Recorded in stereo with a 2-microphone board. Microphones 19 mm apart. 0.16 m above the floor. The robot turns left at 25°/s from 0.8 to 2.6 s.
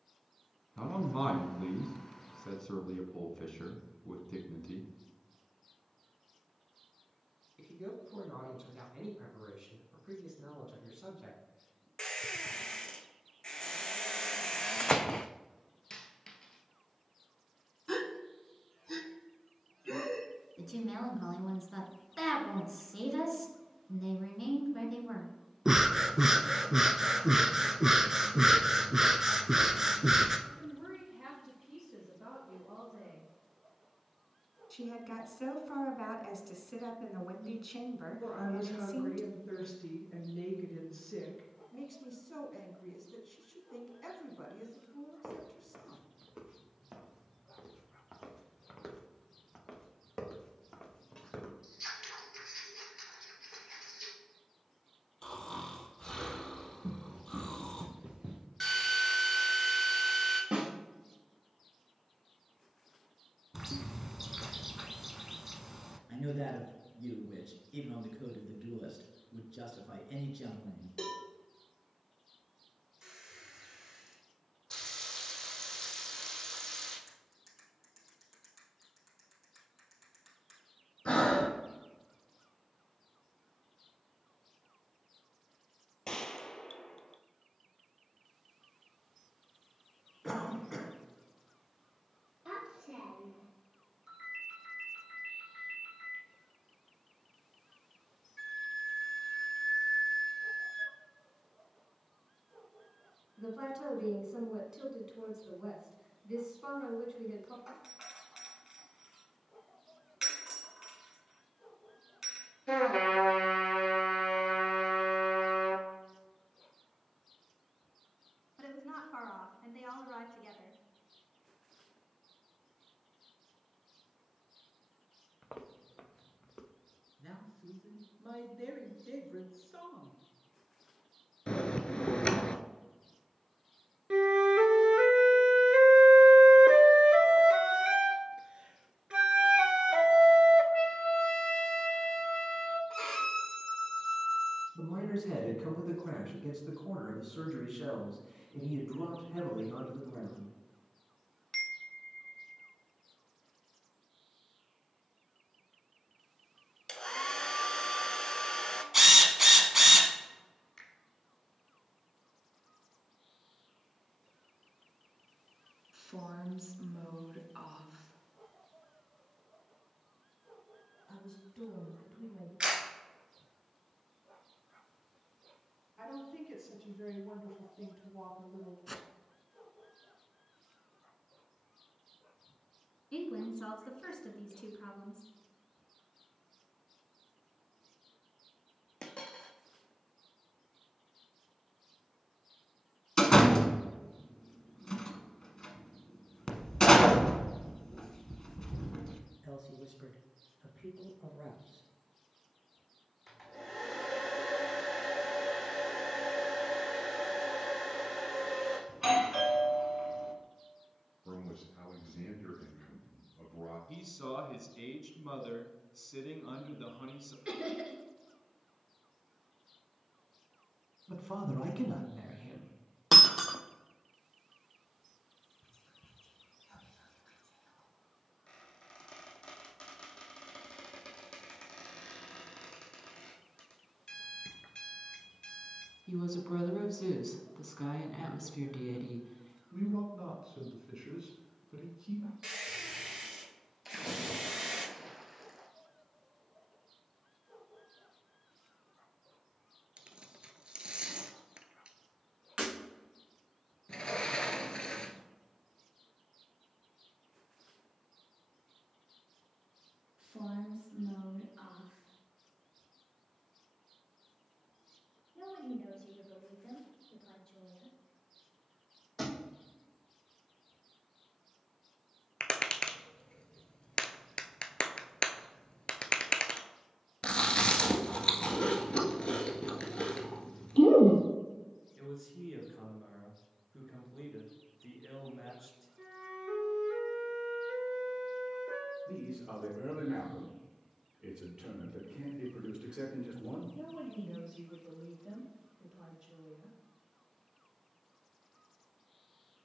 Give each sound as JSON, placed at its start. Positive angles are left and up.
{"t": 0.8, "sound": "a man speaking", "side_deg": 5, "distance_m": 1.1}
{"t": 7.6, "sound": "a man speaking", "side_deg": -25, "distance_m": 1.4}
{"t": 12.0, "sound": "a squeak", "side_deg": 45, "distance_m": 0.6}
{"t": 15.9, "sound": "a dropped coin", "side_deg": 30, "distance_m": 1.4}
{"t": 17.9, "sound": "a gasp", "side_deg": 15, "distance_m": 0.8}
{"t": 20.6, "sound": "a woman speaking", "side_deg": 5, "distance_m": 1.7}
{"t": 25.6, "sound": "breathing", "side_deg": -25, "distance_m": 0.7}
{"t": 30.5, "sound": "a woman speaking", "side_deg": -35, "distance_m": 2.0}
{"t": 34.7, "sound": "a woman speaking", "side_deg": 0, "distance_m": 1.2}
{"t": 38.2, "sound": "a woman speaking", "side_deg": 20, "distance_m": 2.5}
{"t": 41.7, "sound": "a woman speaking", "side_deg": 10, "distance_m": 1.3}
{"t": 45.2, "sound": "footsteps", "side_deg": -55, "distance_m": 2.5}
{"t": 51.6, "sound": "scissors", "side_deg": -30, "distance_m": 3.5}
{"t": 55.2, "sound": "snoring", "side_deg": 35, "distance_m": 2.5}
{"t": 56.8, "sound": "running footsteps", "side_deg": -60, "distance_m": 2.0}
{"t": 58.6, "sound": "a drill", "side_deg": 10, "distance_m": 1.6}
{"t": 60.5, "sound": "a snare drum", "side_deg": -70, "distance_m": 2.0}
{"t": 63.5, "sound": "a bird", "side_deg": -15, "distance_m": 0.6}
{"t": 66.1, "sound": "a man speaking", "side_deg": -15, "distance_m": 2.0}
{"t": 71.0, "sound": "a cowbell", "side_deg": 40, "distance_m": 2.0}
{"t": 73.0, "sound": "a squeak", "side_deg": -35, "distance_m": 3.5}
{"t": 74.7, "sound": "frying", "side_deg": 30, "distance_m": 3.0}
{"t": 77.1, "sound": "cutlery clinking", "side_deg": -5, "distance_m": 2.5}
{"t": 81.0, "sound": "breathing", "side_deg": 75, "distance_m": 1.1}
{"t": 86.1, "sound": "a gunshot", "side_deg": 40, "distance_m": 0.5}
{"t": 90.2, "sound": "a cough", "side_deg": 10, "distance_m": 1.4}
{"t": 92.5, "sound": "a child speaking", "side_deg": -40, "distance_m": 3.5}
{"t": 94.1, "sound": "a ringtone", "side_deg": -35, "distance_m": 2.5}
{"t": 98.4, "sound": "a flute", "side_deg": 20, "distance_m": 0.6}
{"t": 103.4, "sound": "a woman speaking", "side_deg": -30, "distance_m": 1.6}
{"t": 107.7, "sound": "a doorbell", "side_deg": -25, "distance_m": 2.5}
{"t": 112.7, "sound": "a trumpet", "side_deg": 35, "distance_m": 2.0}
{"t": 118.6, "sound": "a woman speaking", "side_deg": 20, "distance_m": 1.0}
{"t": 125.4, "sound": "footsteps", "side_deg": 20, "distance_m": 1.1}
{"t": 127.2, "sound": "a man speaking", "side_deg": -10, "distance_m": 1.7}
{"t": 131.5, "sound": "a bell", "side_deg": 70, "distance_m": 0.5}
{"t": 134.1, "sound": "a flute", "side_deg": -65, "distance_m": 0.7}
{"t": 140.7, "sound": "a trumpet", "side_deg": 65, "distance_m": 0.5}
{"t": 142.9, "sound": "a violin", "side_deg": 35, "distance_m": 1.5}
{"t": 144.8, "sound": "a man speaking", "side_deg": 0, "distance_m": 1.7}
{"t": 151.5, "sound": "a chime", "side_deg": 10, "distance_m": 0.6}
{"t": 156.9, "sound": "a hair dryer", "side_deg": 40, "distance_m": 0.5}
{"t": 158.9, "sound": "a drill", "side_deg": -20, "distance_m": 1.1}
{"t": 160.8, "sound": "a finger snap", "side_deg": 35, "distance_m": 2.0}
{"t": 165.9, "sound": "a woman speaking", "side_deg": -15, "distance_m": 1.4}
{"t": 171.1, "sound": "a woman speaking", "side_deg": 30, "distance_m": 3.5}
{"t": 172.6, "sound": "a camera shutter", "side_deg": -50, "distance_m": 2.5}
{"t": 176.0, "sound": "a woman speaking", "side_deg": -10, "distance_m": 3.0}
{"t": 178.9, "sound": "a whoosh", "side_deg": 10, "distance_m": 0.6}
{"t": 183.1, "sound": "a woman speaking", "side_deg": 45, "distance_m": 1.5}
{"t": 189.0, "sound": "a dropped coin", "side_deg": 55, "distance_m": 1.3}
{"t": 193.2, "sound": "a door slam", "side_deg": 35, "distance_m": 1.1}
{"t": 199.4, "sound": "a man speaking", "side_deg": -25, "distance_m": 2.5}
{"t": 203.3, "sound": "a hair dryer", "side_deg": 5, "distance_m": 3.0}
{"t": 208.9, "sound": "a doorbell", "side_deg": -20, "distance_m": 1.8}
{"t": 211.2, "sound": "a man speaking", "side_deg": 25, "distance_m": 1.9}
{"t": 213.9, "sound": "a man speaking", "side_deg": 5, "distance_m": 1.1}
{"t": 217.4, "sound": "laughter", "side_deg": -55, "distance_m": 2.0}
{"t": 221.1, "sound": "a man speaking", "side_deg": -10, "distance_m": 1.1}
{"t": 223.1, "sound": "breaking glass", "side_deg": -5, "distance_m": 1.0}
{"t": 225.6, "sound": "whispering", "side_deg": 25, "distance_m": 1.4}
{"t": 228.5, "sound": "a squeak", "side_deg": 55, "distance_m": 1.5}
{"t": 234.1, "sound": "an alarm clock", "side_deg": 65, "distance_m": 1.0}
{"t": 236.1, "sound": "a woman speaking", "side_deg": 10, "distance_m": 1.2}
{"t": 239.7, "sound": "a man speaking", "side_deg": -35, "distance_m": 1.3}
{"t": 242.4, "sound": "a squeak", "side_deg": -40, "distance_m": 3.0}
{"t": 243.8, "sound": "a splash", "side_deg": -10, "distance_m": 1.0}
{"t": 250.0, "sound": "tearing paper", "side_deg": -70, "distance_m": 0.6}
{"t": 252.6, "sound": "breaking glass", "side_deg": -65, "distance_m": 2.0}
{"t": 253.9, "sound": "a sliding door", "side_deg": 50, "distance_m": 0.7}
{"t": 260.2, "sound": "a woman speaking", "side_deg": -50, "distance_m": 2.5}
{"t": 265.4, "sound": "a woman speaking", "side_deg": 25, "distance_m": 2.5}
{"t": 269.2, "sound": "a thud", "side_deg": 10, "distance_m": 2.5}
{"t": 272.4, "sound": "tapping", "side_deg": 65, "distance_m": 0.6}
{"t": 277.2, "sound": "chewing", "side_deg": 65, "distance_m": 1.2}
{"t": 282.0, "sound": "a man speaking", "side_deg": 0, "distance_m": 2.5}
{"t": 286.0, "sound": "a flute", "side_deg": -60, "distance_m": 1.3}
{"t": 289.1, "sound": "a man speaking", "side_deg": -40, "distance_m": 3.5}
{"t": 293.8, "sound": "a woman speaking", "side_deg": -35, "distance_m": 3.5}